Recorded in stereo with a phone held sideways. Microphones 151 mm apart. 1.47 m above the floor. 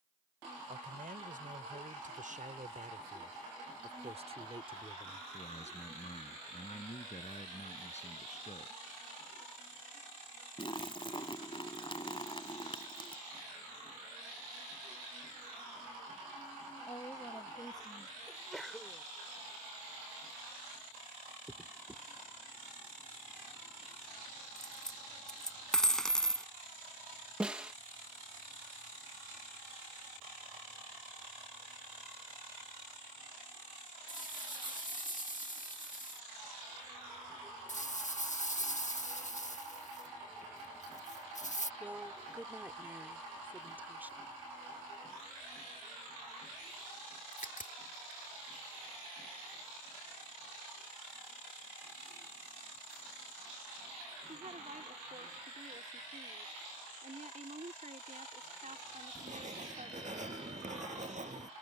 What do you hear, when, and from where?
0.7 s a man speaking: 80° right; by 5.2 s 35° right (ahead or behind)
5.3 s a man speaking: 50° left (ahead or behind)
10.6 s a splash: 35° left (ahead or behind)
16.9 s a woman speaking: 30° left (ahead or behind)
18.3 s a sneeze: centre (ahead or behind)
21.5 s a dropped coin: 5° left (ahead or behind)
27.4 s a snare drum: 5° right (ahead or behind)
34.1 s a rattle: 65° left (ahead or behind)
37.7 s a rattle: 60° left (ahead or behind)
41.8 s a woman speaking: 10° right (ahead or behind)
47.3 s a crack: 65° left (ahead or behind)
54.3 s a woman speaking: 60° right (ahead or behind)
59.1 s writing: 60° right (ahead or behind)